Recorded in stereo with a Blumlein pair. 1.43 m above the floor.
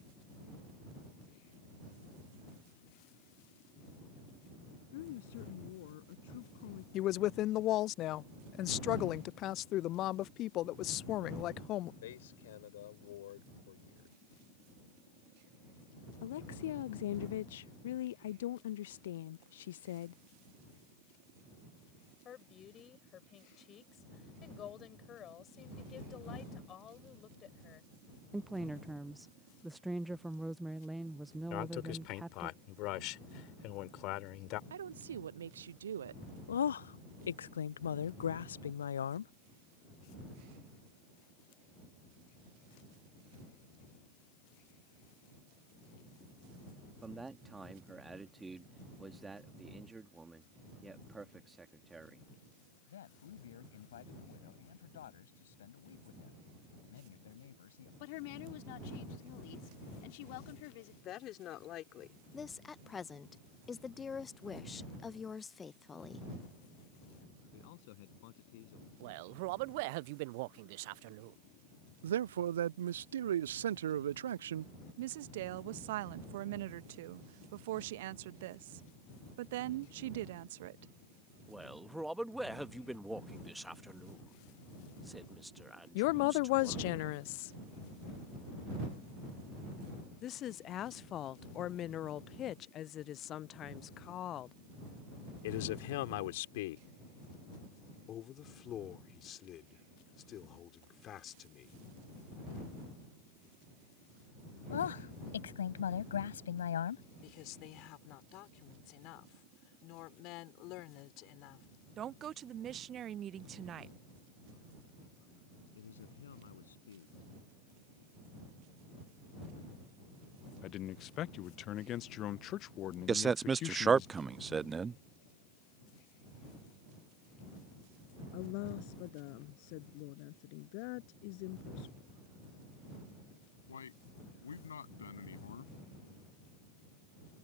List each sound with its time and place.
4.9 s a woman speaking: 55° left
6.9 s a woman speaking: 35° left
12.0 s a man speaking: 60° left
16.2 s a woman speaking: 60° left
22.2 s a woman speaking: 30° left
28.3 s a woman speaking: 5° right
31.5 s a man speaking: 40° left
34.7 s a woman speaking: 65° right
36.5 s a woman speaking: 65° left
47.0 s a man speaking: 10° right
52.9 s a man speaking: 60° left
58.0 s a woman speaking: 45° left
61.0 s a woman speaking: 35° left
62.3 s a woman speaking: 15° left
67.5 s a man speaking: 50° left
69.0 s a man speaking: 50° right
72.0 s a man speaking: 60° right
75.0 s a woman speaking: 55° right
81.5 s a man speaking: 5° right
86.0 s a woman speaking: 50° left
90.2 s a woman speaking: 30° left
95.4 s a man speaking: 50° left
98.1 s a man speaking: 30° left
104.7 s a woman speaking: 65° left
107.2 s a woman speaking: 40° left
112.0 s a woman speaking: 30° right
115.8 s a man speaking: 70° left
120.6 s a man speaking: 30° left
123.1 s a man speaking: 15° right
128.3 s a woman speaking: 45° left
133.7 s a man speaking: 70° left